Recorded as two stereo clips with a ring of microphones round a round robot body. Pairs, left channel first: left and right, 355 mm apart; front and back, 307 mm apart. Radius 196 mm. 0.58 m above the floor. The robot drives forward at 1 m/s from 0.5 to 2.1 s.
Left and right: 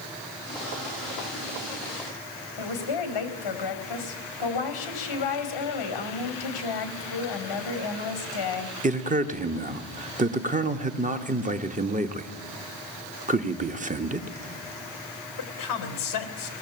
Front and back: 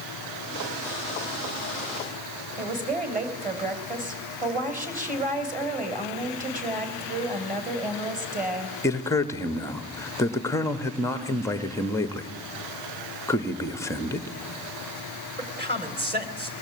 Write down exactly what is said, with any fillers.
It was very late for breakfast, but why should she rise early only to drag through another endless day? It occurred to him now that the Colonel had not invited him lately. Could he be offended? But common sense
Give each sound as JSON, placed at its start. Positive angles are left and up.
{"t": 2.6, "sound": "a woman speaking", "azimuth_deg": 115, "distance_m": 3.5}
{"t": 8.8, "sound": "a man speaking", "azimuth_deg": -65, "distance_m": 1.2}
{"t": 15.4, "sound": "a man speaking", "azimuth_deg": 120, "distance_m": 3.5}